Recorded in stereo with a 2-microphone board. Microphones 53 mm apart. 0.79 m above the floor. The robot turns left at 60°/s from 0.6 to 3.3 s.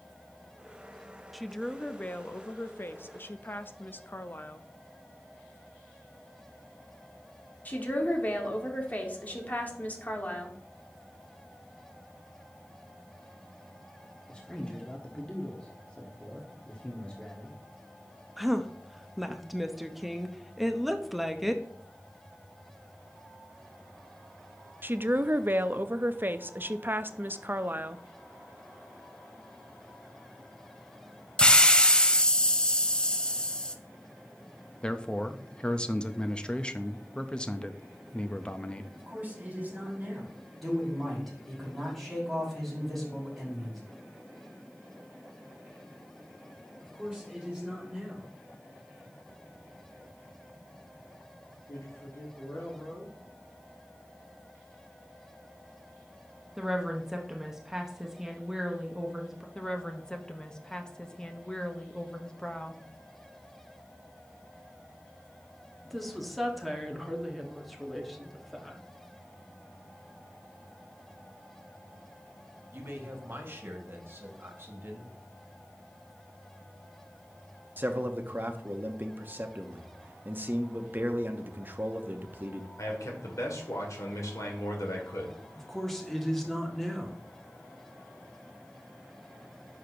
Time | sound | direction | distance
1.3 | a woman speaking | 175° right | 0.6 m
7.7 | a woman speaking | 30° left (ahead or behind) | 1.7 m
14.3 | a man speaking | 20° left (ahead or behind) | 1.5 m
18.4 | a woman speaking | centre (ahead or behind) | 0.7 m
24.8 | a woman speaking | 40° right (ahead or behind) | 0.5 m
31.4 | a hiss | 20° left (ahead or behind) | 0.6 m
34.8 | a man speaking | 15° left (ahead or behind) | 0.6 m
38.9 | a man speaking | 25° right (ahead or behind) | 5 m
40.6 | a man speaking | centre (ahead or behind) | 5 m
46.8 | a man speaking | centre (ahead or behind) | 2.5 m
51.7 | a man speaking | 55° left (ahead or behind) | 1.9 m
56.6 | a woman speaking | 10° right (ahead or behind) | 0.9 m
59.5 | a woman speaking | 15° left (ahead or behind) | 0.8 m
65.8 | a woman speaking | centre (ahead or behind) | 1.4 m
72.7 | a man speaking | 50° right (ahead or behind) | 1.6 m
77.8 | a man speaking | 35° right (ahead or behind) | 1.0 m
82.8 | a man speaking | 80° left | 2.5 m
85.5 | a man speaking | 5° left (ahead or behind) | 1.9 m